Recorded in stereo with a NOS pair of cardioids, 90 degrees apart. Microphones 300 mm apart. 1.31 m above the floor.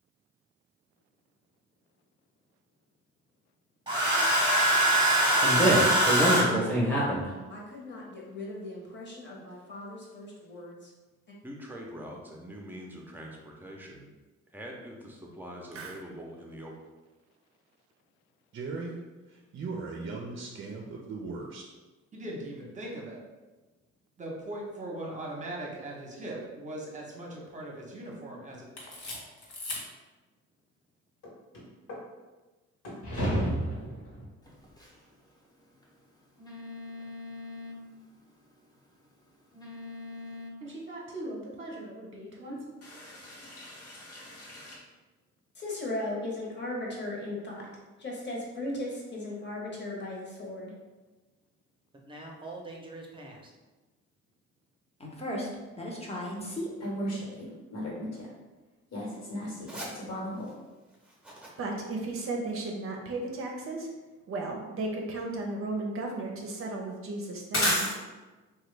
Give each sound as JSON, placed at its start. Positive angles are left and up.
{"t": 3.9, "sound": "a hair dryer", "azimuth_deg": -15, "distance_m": 1.1}
{"t": 5.4, "sound": "a man speaking", "azimuth_deg": 5, "distance_m": 0.9}
{"t": 7.5, "sound": "a woman speaking", "azimuth_deg": 40, "distance_m": 1.0}
{"t": 11.4, "sound": "a man speaking", "azimuth_deg": -5, "distance_m": 0.6}
{"t": 15.7, "sound": "a hiss", "azimuth_deg": -50, "distance_m": 0.5}
{"t": 18.5, "sound": "a man speaking", "azimuth_deg": -45, "distance_m": 0.5}
{"t": 22.1, "sound": "a woman speaking", "azimuth_deg": -25, "distance_m": 0.9}
{"t": 28.8, "sound": "a camera shutter", "azimuth_deg": 65, "distance_m": 1.5}
{"t": 31.2, "sound": "knocking", "azimuth_deg": 65, "distance_m": 1.2}
{"t": 33.0, "sound": "a whoosh", "azimuth_deg": 50, "distance_m": 1.3}
{"t": 34.4, "sound": "a phone buzzing", "azimuth_deg": 15, "distance_m": 0.8}
{"t": 40.6, "sound": "a woman speaking", "azimuth_deg": -25, "distance_m": 0.9}
{"t": 42.8, "sound": "a running tap", "azimuth_deg": 55, "distance_m": 1.0}
{"t": 45.5, "sound": "a woman speaking", "azimuth_deg": 40, "distance_m": 1.0}
{"t": 51.9, "sound": "a man speaking", "azimuth_deg": -15, "distance_m": 0.7}
{"t": 55.0, "sound": "a woman speaking", "azimuth_deg": 20, "distance_m": 0.8}
{"t": 56.8, "sound": "a woman speaking", "azimuth_deg": 65, "distance_m": 1.3}
{"t": 59.7, "sound": "a zipper", "azimuth_deg": -5, "distance_m": 0.9}
{"t": 61.6, "sound": "a woman speaking", "azimuth_deg": -50, "distance_m": 0.6}
{"t": 67.5, "sound": "breaking glass", "azimuth_deg": 50, "distance_m": 1.2}